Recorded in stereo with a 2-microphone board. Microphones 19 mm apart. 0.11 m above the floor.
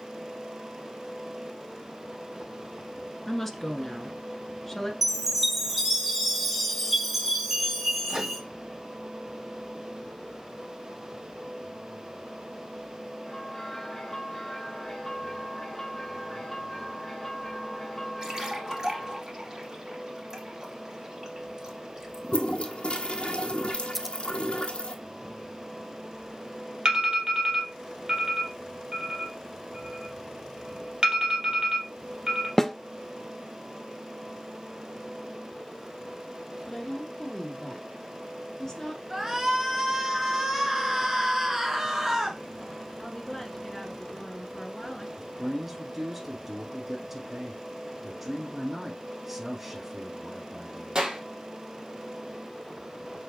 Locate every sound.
3.3 s a woman speaking: 10° left (ahead or behind), 1.4 m
5.0 s a chime: 10° right (ahead or behind), 2 m
8.1 s a microwave: 40° right (ahead or behind), 4 m
13.2 s a bell: 20° left (ahead or behind), 0.9 m
18.2 s a splash: 35° right (ahead or behind), 2.5 m
22.2 s a toilet flushing: 60° left (ahead or behind), 0.9 m
23.9 s scissors: 5° right (ahead or behind), 0.6 m
26.9 s an alarm: 50° right (ahead or behind), 3 m
32.6 s a snare drum: 15° left (ahead or behind), 0.6 m
36.7 s a woman speaking: 25° left (ahead or behind), 1.4 m
39.1 s a shout: 15° right (ahead or behind), 1.5 m
43.0 s a woman speaking: 10° left (ahead or behind), 1.4 m
45.2 s a man speaking: 15° right (ahead or behind), 4.5 m
51.0 s a clap: 45° right (ahead or behind), 2.5 m